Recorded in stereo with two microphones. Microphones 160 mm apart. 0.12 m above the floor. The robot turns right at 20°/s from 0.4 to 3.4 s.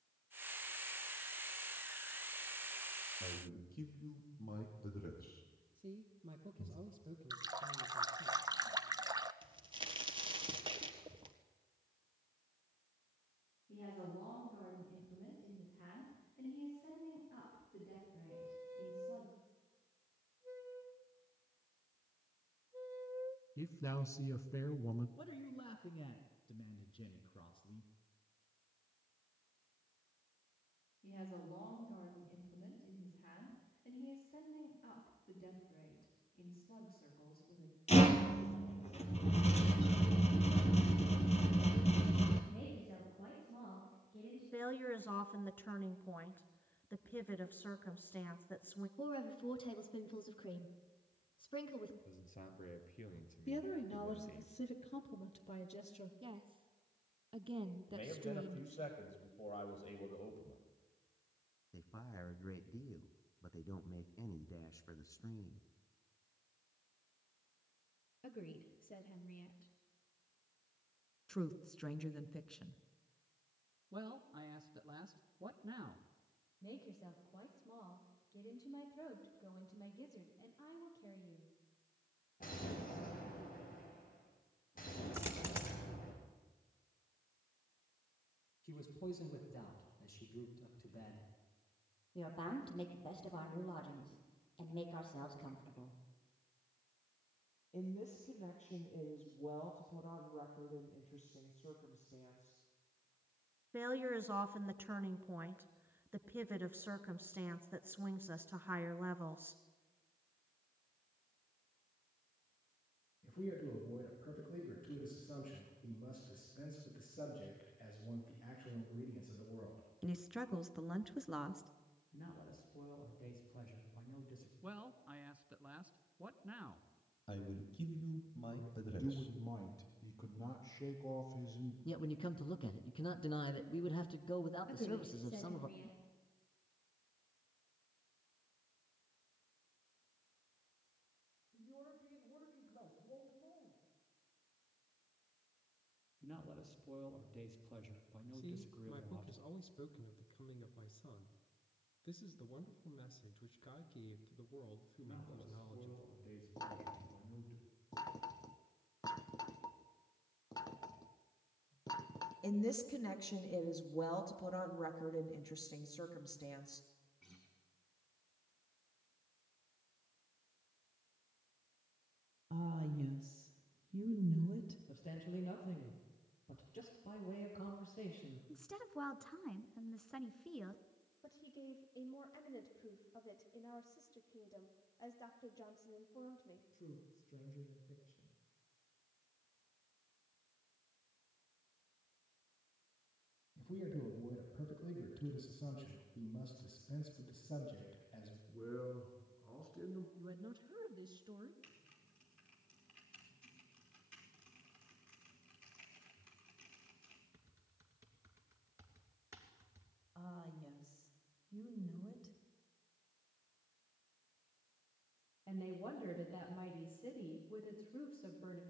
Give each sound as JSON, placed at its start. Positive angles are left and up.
{"t": 3.2, "sound": "a man speaking", "side_deg": 70, "distance_m": 4.5}
{"t": 5.8, "sound": "a man speaking", "side_deg": -35, "distance_m": 2.0}
{"t": 7.3, "sound": "a running tap", "side_deg": -25, "distance_m": 0.8}
{"t": 9.4, "sound": "a crack", "side_deg": -30, "distance_m": 1.7}
{"t": 13.7, "sound": "a woman speaking", "side_deg": 80, "distance_m": 9.5}
{"t": 18.3, "sound": "a squeak", "side_deg": -15, "distance_m": 1.4}
{"t": 23.6, "sound": "a man speaking", "side_deg": 20, "distance_m": 1.2}
{"t": 25.2, "sound": "a man speaking", "side_deg": 35, "distance_m": 1.4}
{"t": 31.0, "sound": "a woman speaking", "side_deg": 70, "distance_m": 9.5}
{"t": 37.9, "sound": "a rattle", "side_deg": 40, "distance_m": 2.5}
{"t": 42.5, "sound": "a woman speaking", "side_deg": 55, "distance_m": 10.0}
{"t": 44.5, "sound": "a woman speaking", "side_deg": 10, "distance_m": 1.5}
{"t": 49.0, "sound": "a woman speaking", "side_deg": 30, "distance_m": 2.0}
{"t": 52.0, "sound": "a man speaking", "side_deg": 55, "distance_m": 2.5}
{"t": 53.5, "sound": "a woman speaking", "side_deg": 45, "distance_m": 2.5}
{"t": 56.2, "sound": "a woman speaking", "side_deg": -35, "distance_m": 1.3}
{"t": 57.9, "sound": "a man speaking", "side_deg": 45, "distance_m": 4.5}
{"t": 61.7, "sound": "a man speaking", "side_deg": 20, "distance_m": 1.1}
{"t": 68.2, "sound": "a woman speaking", "side_deg": 60, "distance_m": 3.0}
{"t": 71.3, "sound": "a woman speaking", "side_deg": 5, "distance_m": 1.1}
{"t": 73.9, "sound": "a man speaking", "side_deg": -25, "distance_m": 1.2}
{"t": 76.6, "sound": "a woman speaking", "side_deg": 20, "distance_m": 4.0}
{"t": 82.4, "sound": "an explosion", "side_deg": 60, "distance_m": 4.5}
{"t": 85.1, "sound": "a dropped coin", "side_deg": -15, "distance_m": 3.0}
{"t": 88.6, "sound": "a man speaking", "side_deg": 65, "distance_m": 5.0}
{"t": 92.2, "sound": "a woman speaking", "side_deg": 35, "distance_m": 4.5}
{"t": 97.7, "sound": "a woman speaking", "side_deg": 45, "distance_m": 3.0}
{"t": 103.7, "sound": "a woman speaking", "side_deg": -15, "distance_m": 1.3}
{"t": 113.2, "sound": "a man speaking", "side_deg": 60, "distance_m": 9.0}
{"t": 120.0, "sound": "a woman speaking", "side_deg": 0, "distance_m": 1.3}
{"t": 122.1, "sound": "a man speaking", "side_deg": 60, "distance_m": 7.0}
{"t": 124.6, "sound": "a man speaking", "side_deg": -10, "distance_m": 1.1}
{"t": 127.3, "sound": "a man speaking", "side_deg": 35, "distance_m": 3.5}
{"t": 129.0, "sound": "a man speaking", "side_deg": 20, "distance_m": 4.0}
{"t": 131.8, "sound": "a man speaking", "side_deg": 35, "distance_m": 1.3}
{"t": 134.7, "sound": "a woman speaking", "side_deg": 70, "distance_m": 3.5}
{"t": 141.5, "sound": "a man speaking", "side_deg": 65, "distance_m": 8.5}
{"t": 146.2, "sound": "a man speaking", "side_deg": 0, "distance_m": 4.0}
{"t": 148.3, "sound": "a man speaking", "side_deg": 35, "distance_m": 1.8}
{"t": 155.0, "sound": "a man speaking", "side_deg": 70, "distance_m": 7.5}
{"t": 156.6, "sound": "knocking", "side_deg": 25, "distance_m": 1.0}
{"t": 162.4, "sound": "a woman speaking", "side_deg": 25, "distance_m": 2.5}
{"t": 167.2, "sound": "a guitar", "side_deg": 5, "distance_m": 6.5}
{"t": 172.5, "sound": "a woman speaking", "side_deg": -45, "distance_m": 1.6}
{"t": 174.9, "sound": "a man speaking", "side_deg": 55, "distance_m": 4.0}
{"t": 178.5, "sound": "a woman speaking", "side_deg": 5, "distance_m": 1.1}
{"t": 181.2, "sound": "a woman speaking", "side_deg": 25, "distance_m": 3.0}
{"t": 186.7, "sound": "a woman speaking", "side_deg": 50, "distance_m": 7.5}
{"t": 193.6, "sound": "a man speaking", "side_deg": 40, "distance_m": 4.5}
{"t": 198.5, "sound": "a man speaking", "side_deg": 10, "distance_m": 7.5}
{"t": 200.2, "sound": "a woman speaking", "side_deg": -25, "distance_m": 1.8}
{"t": 201.6, "sound": "typing on a keyboard", "side_deg": 5, "distance_m": 5.0}
{"t": 207.3, "sound": "typing on a keyboard", "side_deg": -15, "distance_m": 2.5}
{"t": 210.2, "sound": "a woman speaking", "side_deg": 0, "distance_m": 5.0}
{"t": 215.5, "sound": "a woman speaking", "side_deg": 35, "distance_m": 7.0}